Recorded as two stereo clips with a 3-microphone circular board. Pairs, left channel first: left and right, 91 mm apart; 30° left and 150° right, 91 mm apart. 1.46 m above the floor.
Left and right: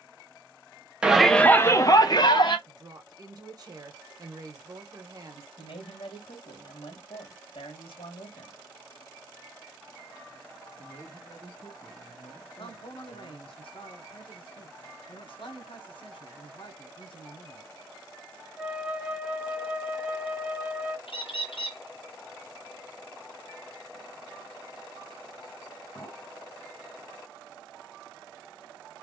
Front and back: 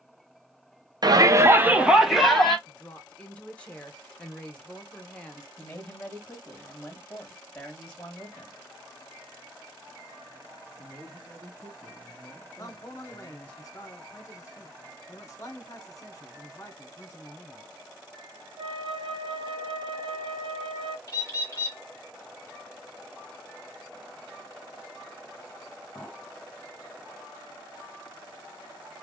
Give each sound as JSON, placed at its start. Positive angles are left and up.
{"t": 1.0, "sound": "a shout", "azimuth_deg": -165, "distance_m": 0.5}
{"t": 2.7, "sound": "a woman speaking", "azimuth_deg": -45, "distance_m": 1.0}
{"t": 5.6, "sound": "a man speaking", "azimuth_deg": 105, "distance_m": 1.4}
{"t": 10.8, "sound": "a man speaking", "azimuth_deg": 105, "distance_m": 1.7}
{"t": 12.6, "sound": "a man speaking", "azimuth_deg": 80, "distance_m": 1.0}
{"t": 18.6, "sound": "a flute", "azimuth_deg": -170, "distance_m": 0.5}
{"t": 21.1, "sound": "a bird", "azimuth_deg": 85, "distance_m": 0.9}
{"t": 25.9, "sound": "a clink", "azimuth_deg": 85, "distance_m": 1.1}